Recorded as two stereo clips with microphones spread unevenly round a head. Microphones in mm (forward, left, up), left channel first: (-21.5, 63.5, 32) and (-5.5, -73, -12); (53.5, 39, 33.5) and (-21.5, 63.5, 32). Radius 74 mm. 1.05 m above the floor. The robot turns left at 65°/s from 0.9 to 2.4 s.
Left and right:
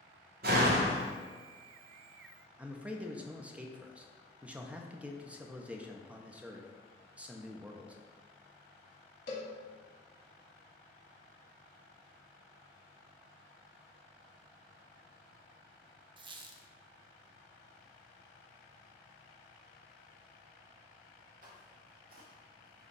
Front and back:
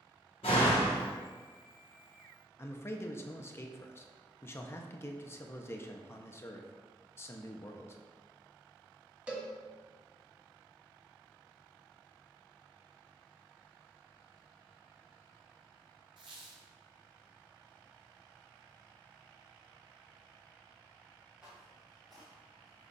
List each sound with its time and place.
0.4 s a door slam: 55° right, 1.1 m; by 1.1 s 65° right, 1.1 m
2.6 s a man speaking: 45° right, 0.7 m
9.3 s a cowbell: 90° left, 1.8 m
16.2 s a squeak: 145° right, 0.7 m
21.4 s footsteps: 115° right, 2 m; by 22.9 s 100° right, 2.5 m